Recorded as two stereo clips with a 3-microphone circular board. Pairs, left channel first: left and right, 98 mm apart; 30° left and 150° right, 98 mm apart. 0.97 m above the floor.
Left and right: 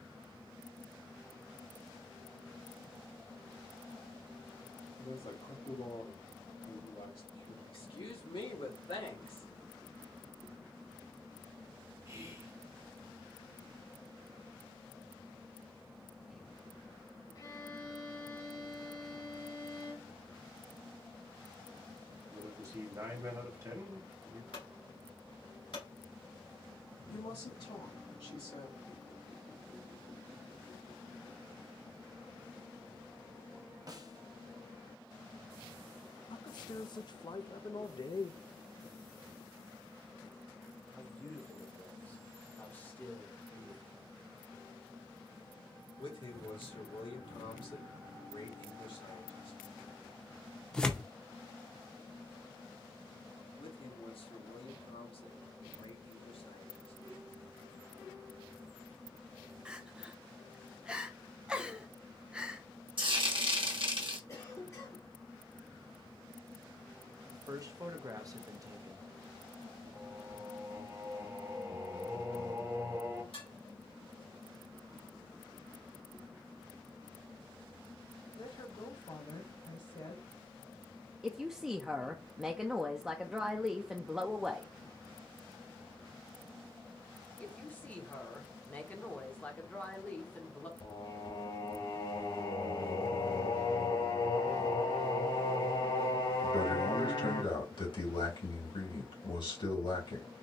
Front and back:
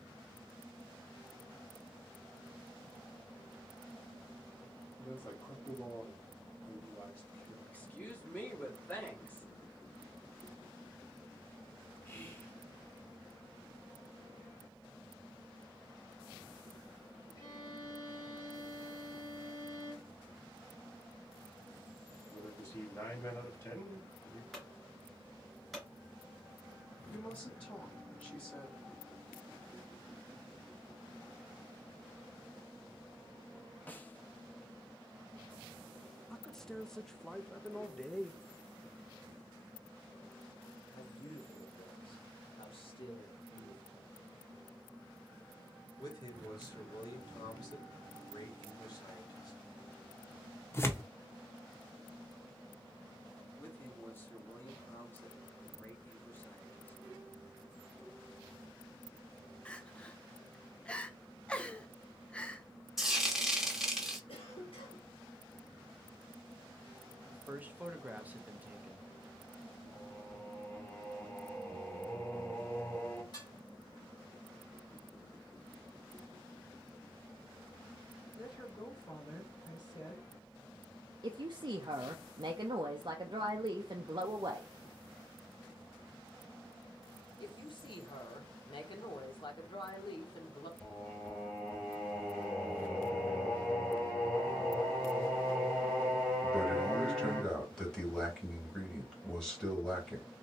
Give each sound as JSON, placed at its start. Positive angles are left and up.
{"t": 5.0, "sound": "a man speaking", "azimuth_deg": 100, "distance_m": 1.5}
{"t": 7.7, "sound": "a woman speaking", "azimuth_deg": 100, "distance_m": 1.9}
{"t": 12.1, "sound": "whispering", "azimuth_deg": -35, "distance_m": 1.5}
{"t": 17.4, "sound": "a violin", "azimuth_deg": 65, "distance_m": 1.2}
{"t": 22.2, "sound": "a man speaking", "azimuth_deg": -40, "distance_m": 1.3}
{"t": 24.5, "sound": "a clunk", "azimuth_deg": 120, "distance_m": 2.5}
{"t": 27.1, "sound": "a woman speaking", "azimuth_deg": 110, "distance_m": 2.0}
{"t": 33.9, "sound": "a snare drum", "azimuth_deg": -45, "distance_m": 0.6}
{"t": 36.3, "sound": "a man speaking", "azimuth_deg": 115, "distance_m": 0.5}
{"t": 40.9, "sound": "a man speaking", "azimuth_deg": 20, "distance_m": 1.3}
{"t": 46.0, "sound": "a man speaking", "azimuth_deg": 70, "distance_m": 2.0}
{"t": 50.7, "sound": "tearing paper", "azimuth_deg": 25, "distance_m": 0.5}
{"t": 53.6, "sound": "a man speaking", "azimuth_deg": 95, "distance_m": 1.7}
{"t": 59.6, "sound": "crying", "azimuth_deg": -30, "distance_m": 0.5}
{"t": 63.0, "sound": "frying", "azimuth_deg": -65, "distance_m": 1.1}
{"t": 64.3, "sound": "a cough", "azimuth_deg": 35, "distance_m": 1.2}
{"t": 67.3, "sound": "a man speaking", "azimuth_deg": -90, "distance_m": 0.7}
{"t": 69.8, "sound": "singing", "azimuth_deg": -40, "distance_m": 1.5}
{"t": 73.3, "sound": "dishes clattering", "azimuth_deg": 75, "distance_m": 2.0}
{"t": 78.3, "sound": "a woman speaking", "azimuth_deg": 70, "distance_m": 2.5}
{"t": 81.2, "sound": "a woman speaking", "azimuth_deg": -170, "distance_m": 0.5}
{"t": 87.4, "sound": "a woman speaking", "azimuth_deg": 20, "distance_m": 1.2}
{"t": 90.8, "sound": "singing", "azimuth_deg": 110, "distance_m": 2.5}
{"t": 96.4, "sound": "a man speaking", "azimuth_deg": 110, "distance_m": 2.5}